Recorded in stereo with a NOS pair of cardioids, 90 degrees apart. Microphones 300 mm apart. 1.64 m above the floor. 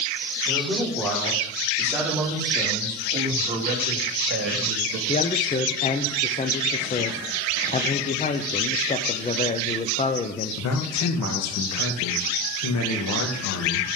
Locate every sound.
0.5 s a man speaking: 5° left, 5.5 m; by 5.0 s 60° right, 2.5 m
5.1 s a man speaking: 25° left, 0.8 m
10.6 s a man speaking: 70° left, 1.7 m